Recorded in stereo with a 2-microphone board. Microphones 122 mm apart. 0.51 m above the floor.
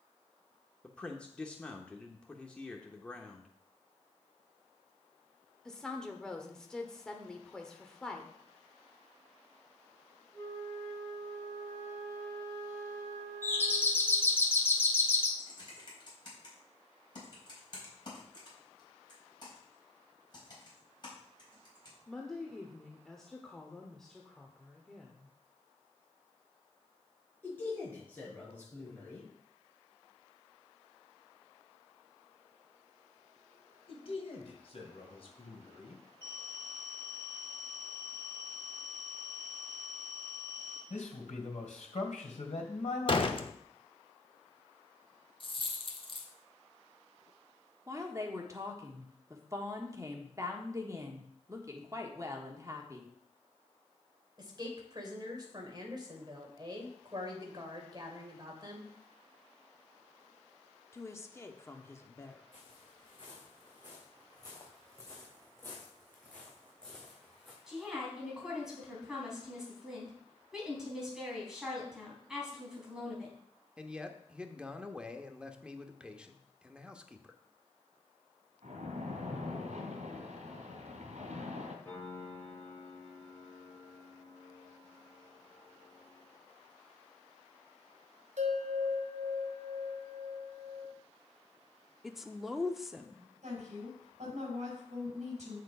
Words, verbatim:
The prince dismounted and put his ear to the ground. Cassandra rose and stood suddenly poised for flight. Monday evening, Esther called on Mister Cropper again. He did, said Ruggles gloomily. He did, said Ruggles gloomily. This will be the most scrumptious event in my life. While they were talking, the fawn came bounding in, looking quite well and happy. Escaped prisoners from Andersonville, eh? Queried the guard, gathering about them. To escape from his barracks. She had, in accordance with her promise to Missus Lynde, written to Miss Berry of Charlottetown, asking for the loan of it. And yet he had gone away and left me with the patient and the housekeeper. It's loathsome. Thank you, but my wife won't need to.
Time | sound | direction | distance
0.8 | a man speaking | 10° left (ahead or behind) | 0.9 m
5.7 | a woman speaking | 5° left (ahead or behind) | 1.4 m
10.3 | a flute | 25° left (ahead or behind) | 3.5 m
13.4 | a doorbell | 20° left (ahead or behind) | 1.6 m
15.4 | typing on a keyboard | 40° left (ahead or behind) | 3.5 m
22.1 | a woman speaking | 5° left (ahead or behind) | 1.1 m
27.4 | a man speaking | 15° left (ahead or behind) | 6 m
33.9 | a man speaking | 50° left (ahead or behind) | 2.5 m
36.2 | a phone ringing | 20° right (ahead or behind) | 5 m
40.9 | a man speaking | 70° left (ahead or behind) | 2.5 m
43.1 | a door slam | 45° left (ahead or behind) | 0.8 m
45.4 | a dropped coin | 45° left (ahead or behind) | 1.9 m
47.9 | a woman speaking | 25° right (ahead or behind) | 1.4 m
54.4 | a woman speaking | 35° right (ahead or behind) | 2.5 m
60.9 | a woman speaking | 20° left (ahead or behind) | 0.9 m
62.5 | footsteps | 50° left (ahead or behind) | 3.5 m
67.7 | a woman speaking | 5° right (ahead or behind) | 3.5 m
73.8 | a man speaking | 10° right (ahead or behind) | 0.9 m
78.6 | a splash | 80° right | 2.0 m
81.8 | a piano | 15° left (ahead or behind) | 6 m
88.4 | a bell | 85° right | 2 m
92.0 | a woman speaking | centre (ahead or behind) | 0.7 m
93.4 | a woman speaking | 65° right (ahead or behind) | 4.5 m